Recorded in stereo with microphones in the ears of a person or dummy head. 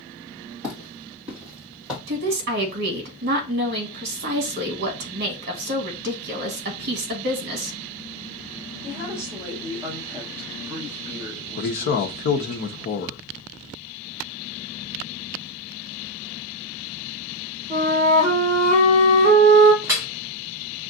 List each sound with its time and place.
0.6 s footsteps: 15° right (ahead or behind), 1.8 m
2.1 s a woman speaking: 60° right (ahead or behind), 1.5 m
8.8 s a woman speaking: 30° right (ahead or behind), 2.5 m
11.6 s a man speaking: 40° left (ahead or behind), 0.9 m
17.7 s a flute: 45° right (ahead or behind), 1.2 m
19.8 s dripping: 20° right (ahead or behind), 1.2 m